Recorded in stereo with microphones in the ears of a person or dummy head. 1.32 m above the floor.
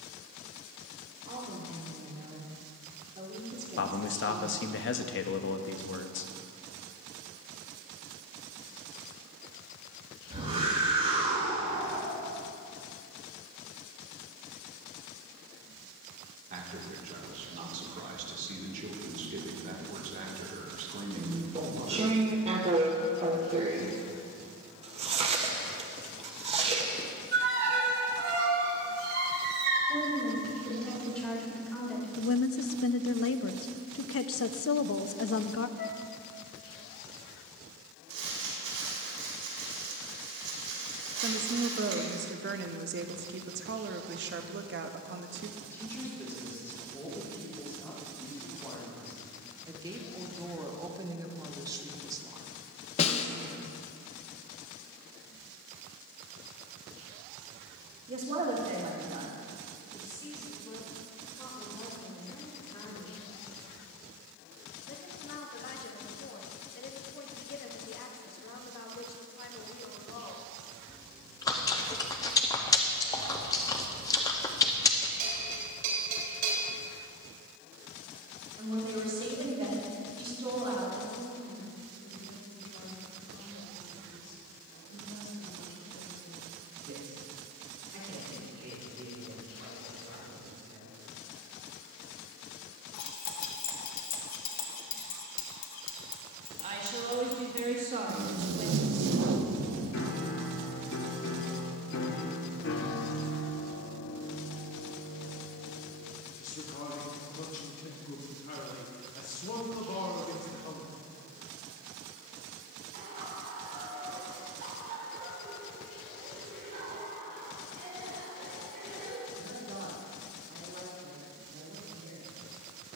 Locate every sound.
1.2 s a woman speaking: 45° right (ahead or behind), 3 m
3.8 s a man speaking: 60° left (ahead or behind), 0.7 m
10.3 s a whoosh: 35° right (ahead or behind), 2 m
16.5 s a man speaking: 40° right (ahead or behind), 1.8 m
21.1 s chewing: 30° right (ahead or behind), 0.8 m
27.3 s a violin: 65° right (ahead or behind), 3 m
29.9 s a woman speaking: 10° left (ahead or behind), 3.5 m
32.2 s a woman speaking: 70° left (ahead or behind), 0.5 m
35.8 s a flute: 55° left (ahead or behind), 0.7 m
38.1 s crumpling: 80° right, 3.5 m
41.2 s a woman speaking: 50° right (ahead or behind), 0.6 m
45.6 s a man speaking: 15° left (ahead or behind), 3.5 m
49.7 s a woman speaking: 15° right (ahead or behind), 1.2 m
53.0 s a snare drum: 40° left (ahead or behind), 0.8 m
58.1 s a woman speaking: 40° right (ahead or behind), 1.5 m
59.9 s a woman speaking: 25° left (ahead or behind), 2.5 m
64.9 s a woman speaking: 55° left (ahead or behind), 1.6 m
70.9 s chewing: 20° left (ahead or behind), 0.6 m
75.2 s a bell: 50° right (ahead or behind), 3 m
78.6 s a woman speaking: 25° right (ahead or behind), 3.5 m
81.1 s a woman speaking: 85° left, 3 m
86.8 s a man speaking: 55° right (ahead or behind), 3.5 m
92.9 s cutlery clinking: 45° left (ahead or behind), 0.8 m
96.6 s a woman speaking: 40° right (ahead or behind), 1.5 m
98.1 s tape being pulled: 65° right (ahead or behind), 0.7 m
99.9 s a piano: 65° left (ahead or behind), 1.1 m
106.4 s a man speaking: 50° left (ahead or behind), 1.1 m
112.9 s laughter: 50° right (ahead or behind), 3 m
119.4 s a man speaking: 55° right (ahead or behind), 2.5 m